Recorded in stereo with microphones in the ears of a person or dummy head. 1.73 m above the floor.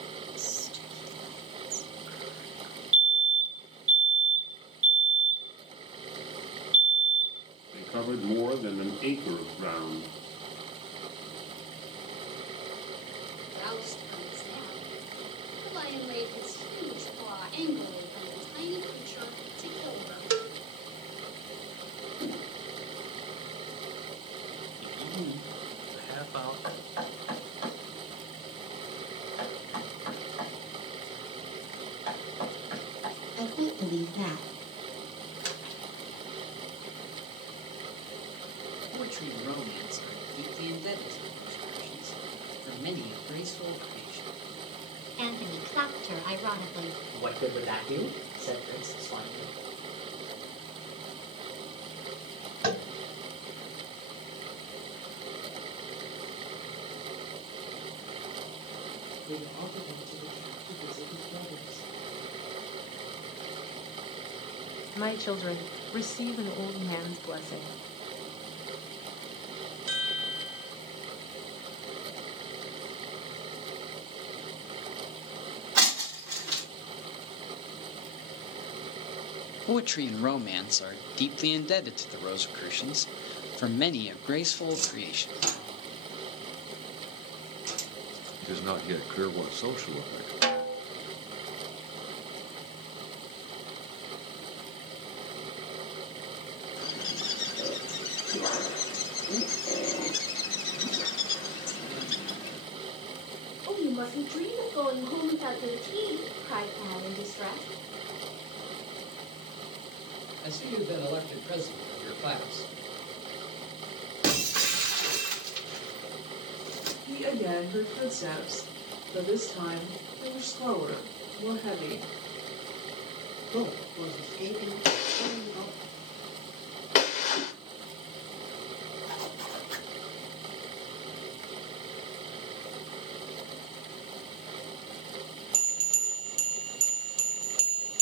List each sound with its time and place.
0.4 s whispering: 65° right (ahead or behind), 0.6 m
2.9 s a fire alarm: 65° right (ahead or behind), 3.5 m
7.7 s a man speaking: 45° right (ahead or behind), 1.7 m
13.6 s a woman speaking: 55° right (ahead or behind), 5.5 m
20.3 s a cowbell: 85° right, 1.0 m
22.2 s a whoosh: 45° right (ahead or behind), 4.5 m
24.8 s a man speaking: 80° right, 0.9 m
26.6 s knocking: 55° right (ahead or behind), 5 m
33.4 s a woman speaking: 45° right (ahead or behind), 4.5 m
35.4 s a splash: 80° right, 2.5 m
38.9 s a man speaking: 75° right (ahead or behind), 3 m
45.2 s a woman speaking: 35° right (ahead or behind), 1.8 m
47.1 s a man speaking: 65° right (ahead or behind), 1.6 m
52.6 s tapping: 45° right (ahead or behind), 3.5 m
59.3 s a woman speaking: 50° right (ahead or behind), 1.8 m
65.0 s a woman speaking: 15° left (ahead or behind), 0.7 m
69.9 s a chime: 70° right (ahead or behind), 1.6 m
75.8 s breaking glass: 65° right (ahead or behind), 3 m
79.7 s a man speaking: 60° left (ahead or behind), 0.5 m
84.6 s a cupboard door: 45° right (ahead or behind), 1.3 m
88.4 s a man speaking: 60° right (ahead or behind), 0.5 m
90.4 s a snare drum: 65° right (ahead or behind), 0.9 m
96.8 s a bird: 20° left (ahead or behind), 1.6 m
103.7 s a woman speaking: 40° right (ahead or behind), 1.9 m
110.4 s a man speaking: 55° right (ahead or behind), 5.5 m
114.2 s breaking glass: 50° right (ahead or behind), 2.5 m
117.1 s a woman speaking: 65° right (ahead or behind), 4 m
123.5 s a man speaking: 50° right (ahead or behind), 5.5 m
124.8 s a gunshot: 45° left (ahead or behind), 0.8 m
129.1 s a zipper: 50° right (ahead or behind), 5 m
135.5 s a bell: 80° right, 2.5 m